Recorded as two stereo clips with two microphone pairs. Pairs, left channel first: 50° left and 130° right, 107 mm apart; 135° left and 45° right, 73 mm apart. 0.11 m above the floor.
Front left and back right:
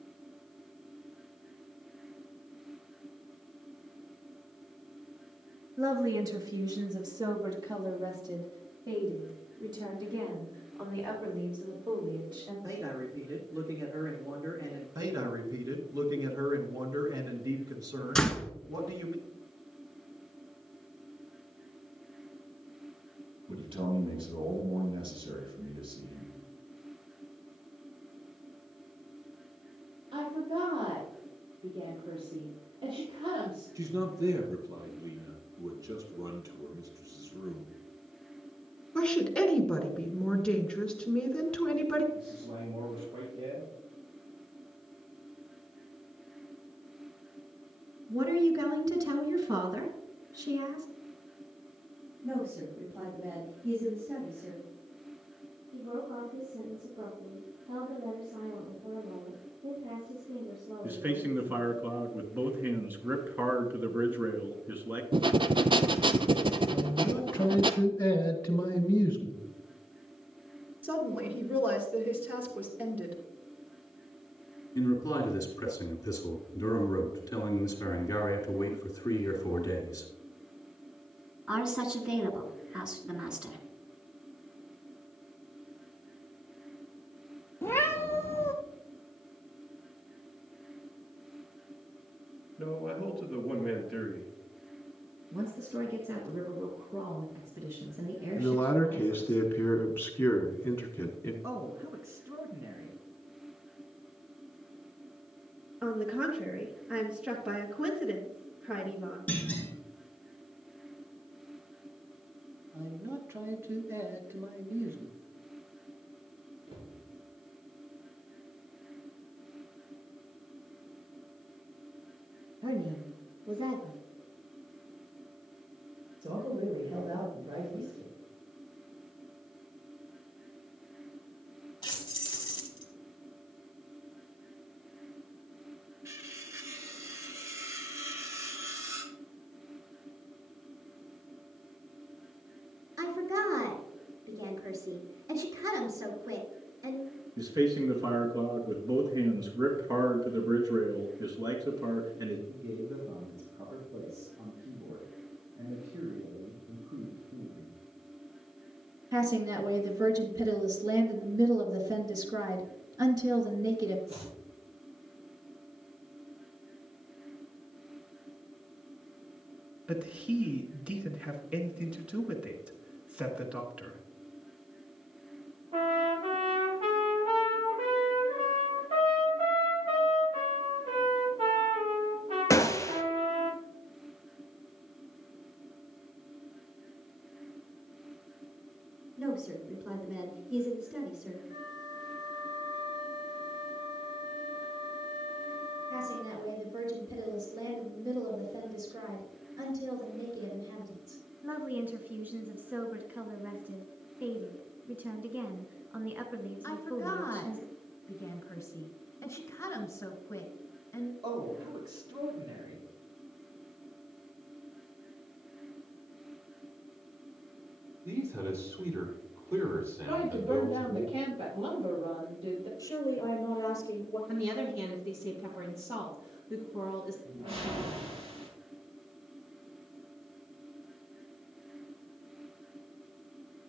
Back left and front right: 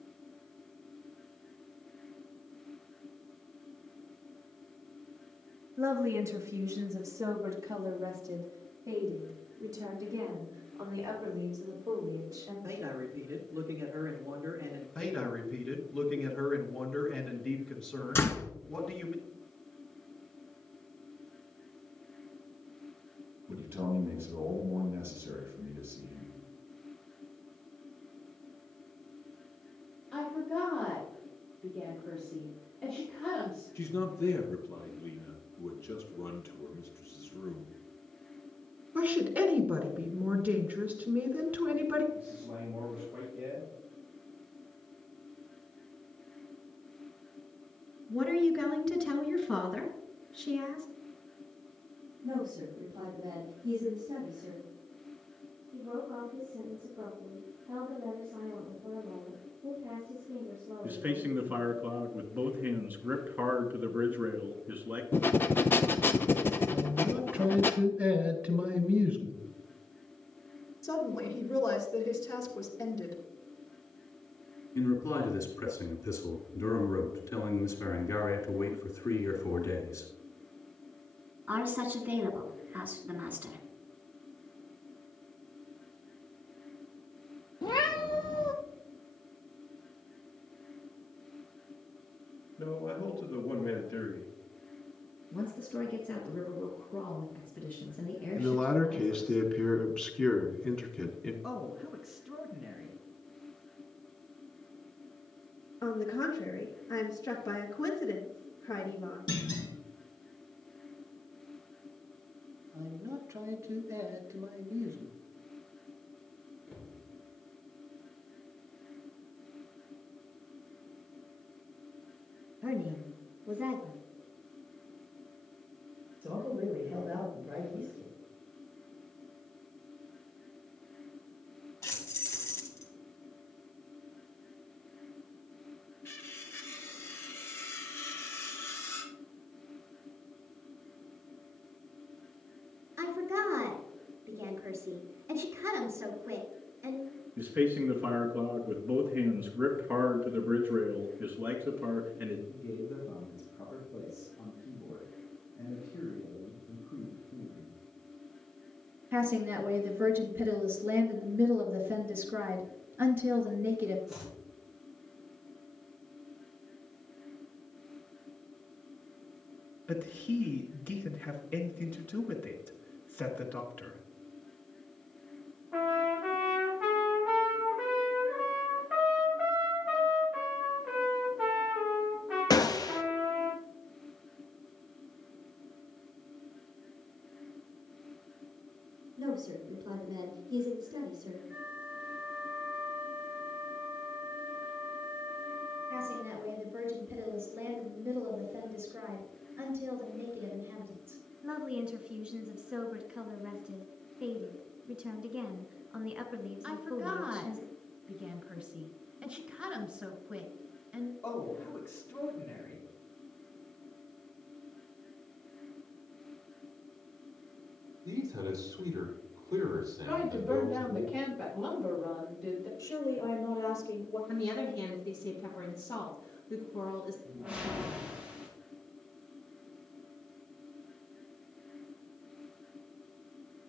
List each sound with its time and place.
5.8 s a woman speaking: 85° right, 1.6 m
12.6 s a man speaking: 80° right, 2.5 m
14.9 s a man speaking: 155° right, 1.8 m
18.1 s a door slam: 135° left, 0.8 m
23.5 s a man speaking: 105° right, 4 m
30.1 s a woman speaking: 145° right, 3.5 m
33.8 s a man speaking: straight behind, 2 m
39.0 s a woman speaking: 20° right, 1.4 m
42.1 s a man speaking: 115° right, 3 m
48.1 s a woman speaking: 145° right, 1.6 m
52.2 s a woman speaking: 60° right, 4.5 m
55.7 s a woman speaking: 105° right, 3.5 m
60.8 s a man speaking: 80° right, 1.2 m
65.1 s breathing: 165° right, 0.5 m
66.7 s a man speaking: 5° left, 1.2 m
70.8 s a woman speaking: 165° left, 2.5 m
74.8 s a man speaking: 105° left, 2.5 m
81.5 s a woman speaking: 65° right, 1.6 m
87.6 s a cat meowing: 120° left, 1.0 m
92.6 s a man speaking: 150° left, 1.8 m
95.3 s a woman speaking: 175° right, 1.7 m
98.4 s a man speaking: 80° left, 1.1 m
101.4 s a man speaking: 130° right, 1.4 m
105.8 s a woman speaking: 155° left, 2.5 m
109.3 s a clunk: 130° left, 2.5 m
112.7 s a man speaking: 70° right, 1.6 m
116.7 s a cupboard door: 145° right, 4 m
122.6 s a woman speaking: 110° right, 1.8 m
126.2 s a man speaking: 105° right, 3 m
131.8 s keys jangling: 95° left, 1.8 m
136.1 s cutlery clinking: straight behind, 1.2 m
143.0 s a woman speaking: 85° right, 2.5 m
147.4 s a man speaking: 100° right, 1.7 m
152.5 s a man speaking: 175° left, 2.5 m
159.1 s a woman speaking: 95° right, 1.9 m
164.1 s chopping: 130° right, 3 m
169.9 s a man speaking: 170° left, 1.7 m
175.7 s a trumpet: 125° right, 4.5 m
182.5 s a gunshot: 115° left, 0.6 m
189.2 s a woman speaking: 55° right, 4.5 m
191.5 s a flute: 105° right, 1.6 m
195.9 s a woman speaking: 95° right, 2.5 m
201.4 s a woman speaking: 100° right, 1.2 m
206.6 s a woman speaking: 15° left, 1.3 m
211.2 s a man speaking: 170° right, 3.5 m
218.0 s a man speaking: 70° right, 3 m
220.1 s a woman speaking: 140° right, 5.5 m
222.8 s a woman speaking: 100° left, 3 m
224.3 s a woman speaking: 175° left, 2.5 m
227.2 s a whoosh: 120° right, 2.5 m